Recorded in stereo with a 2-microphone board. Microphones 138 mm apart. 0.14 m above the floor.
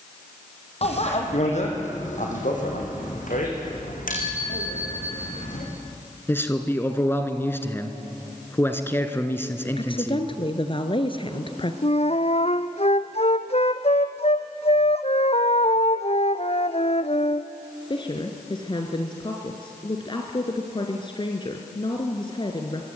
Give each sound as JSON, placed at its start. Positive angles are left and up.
{"t": 0.8, "sound": "a bicycle bell", "side_deg": 50, "distance_m": 4.0}
{"t": 6.3, "sound": "a man speaking", "side_deg": 15, "distance_m": 2.0}
{"t": 9.8, "sound": "a woman speaking", "side_deg": 40, "distance_m": 1.8}
{"t": 11.8, "sound": "a flute", "side_deg": 50, "distance_m": 1.1}
{"t": 17.9, "sound": "a woman speaking", "side_deg": 35, "distance_m": 2.0}